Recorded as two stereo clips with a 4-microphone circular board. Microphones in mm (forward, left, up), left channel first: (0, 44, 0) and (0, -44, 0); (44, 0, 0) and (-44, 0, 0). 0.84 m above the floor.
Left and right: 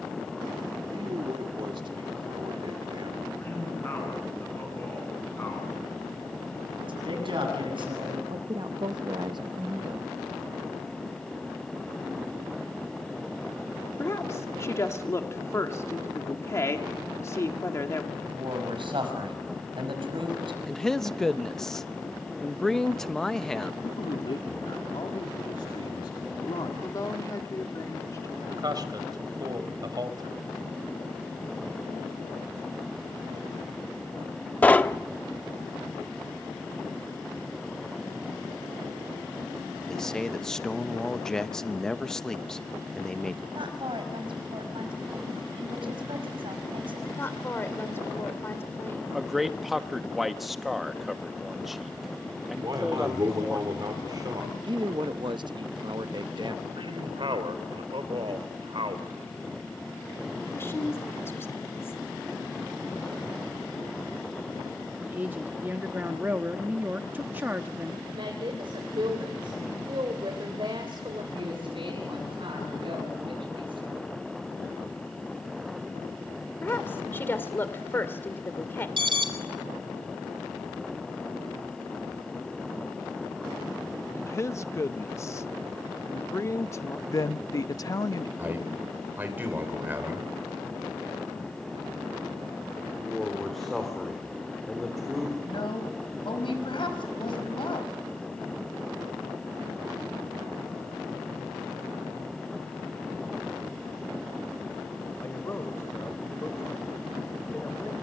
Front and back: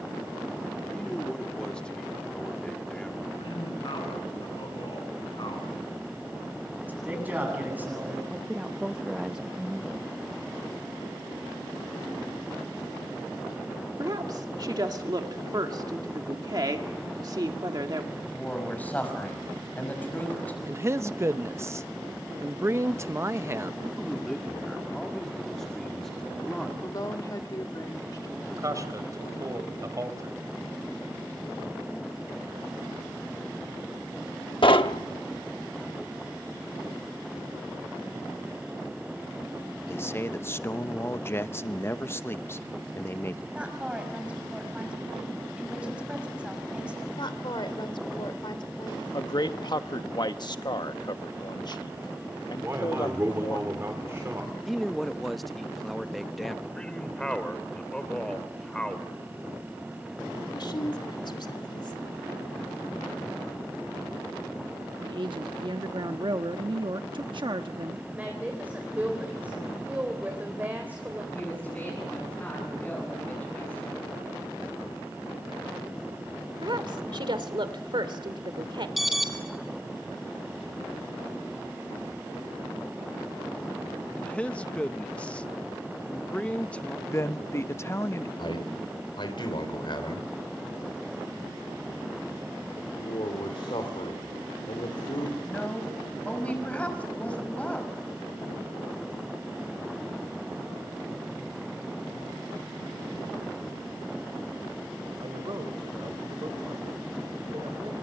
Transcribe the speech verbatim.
Great job, kids. Get out both your eyes. Perhaps she just looked first into the bouquet to see whether there were suffering, and the truth in his goodness, in bringing to my hand. Kashka to pull the halter. They say that Stonewall Jackson never sleeps, and they make it. Not far it runs before it finds a plane. It spreads itself. Not far it runs before it finds a plane. A great puckered white scar covered one cheek. And why am I rolling all about the shop? He knew what it was to be powered made down. Power, above all, power. Agent of the Underground Railroad in New York took charge of them. Magnificent buildings, filled with a vast collection of made one time ago. Perhaps she just looked first into the bouquet. His goodness, bringing to my... Then the Italian... I, I do, Uncle Adam. War was suffering, and the truth... No, only perhaps it wasn't love.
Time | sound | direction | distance
0.9 | a man speaking | 80° right | 2 m
3.4 | a man speaking | 25° left | 7 m
6.8 | a man speaking | 110° right | 9 m
8.3 | a woman speaking | 105° right | 0.6 m
14.0 | a woman speaking | 140° left | 2.5 m
18.1 | a man speaking | 75° right | 6 m
20.7 | a man speaking | 165° left | 0.8 m
23.8 | a man speaking | 85° left | 2 m
26.8 | a woman speaking | 40° left | 2 m
28.4 | a man speaking | 130° right | 3.5 m
34.6 | knocking | 15° left | 0.8 m
39.9 | a man speaking | 15° left | 0.8 m
43.5 | a woman speaking | 105° right | 6 m
47.1 | a woman speaking | 25° left | 3 m
49.1 | a man speaking | 5° right | 1.2 m
52.6 | a man speaking | 125° right | 3 m
54.7 | a man speaking | 90° right | 0.7 m
56.7 | a man speaking | 80° right | 3 m
60.5 | a woman speaking | 30° left | 2.5 m
65.0 | a woman speaking | 160° right | 1.0 m
68.1 | a woman speaking | 110° right | 3.5 m
71.3 | a man speaking | 80° right | 7.5 m
76.6 | a woman speaking | 155° left | 2.5 m
79.0 | an alarm | 95° right | 3 m
84.2 | a man speaking | 65° left | 0.8 m
87.1 | a man speaking | 50° left | 0.6 m
88.4 | a man speaking | 25° right | 3.5 m
92.8 | a man speaking | straight ahead | 3.5 m
95.5 | a woman speaking | 75° left | 5 m
105.2 | a man speaking | 150° left | 3 m